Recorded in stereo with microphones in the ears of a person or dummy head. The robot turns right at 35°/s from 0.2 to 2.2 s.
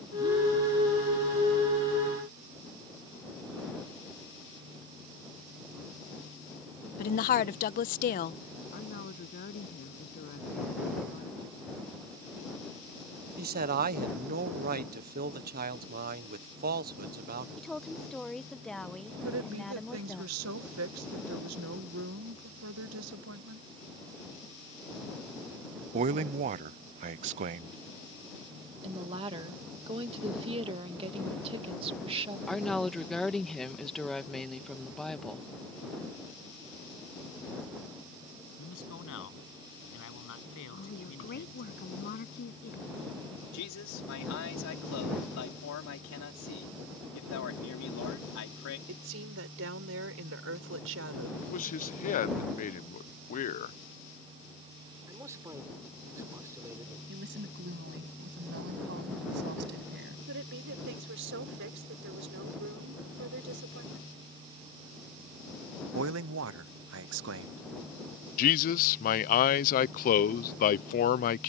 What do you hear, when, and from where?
7.0 s a woman speaking: 40° left (ahead or behind)
8.7 s a woman speaking: 50° left (ahead or behind)
13.4 s a man speaking: 50° right (ahead or behind)
17.6 s a woman speaking: centre (ahead or behind)
19.2 s a woman speaking: 80° right
25.9 s a man speaking: 40° right (ahead or behind)
28.8 s a woman speaking: 35° right (ahead or behind)
32.5 s a woman speaking: centre (ahead or behind)
38.6 s a man speaking: 70° left (ahead or behind)
40.7 s a woman speaking: 50° left (ahead or behind)
43.5 s a man speaking: 80° left
48.9 s a woman speaking: 85° right
51.4 s a man speaking: 40° left (ahead or behind)
55.1 s a man speaking: 20° right (ahead or behind)
57.1 s a woman speaking: 65° right (ahead or behind)
60.3 s a woman speaking: 65° right (ahead or behind)
65.9 s a man speaking: 70° right (ahead or behind)
68.4 s a man speaking: 40° left (ahead or behind)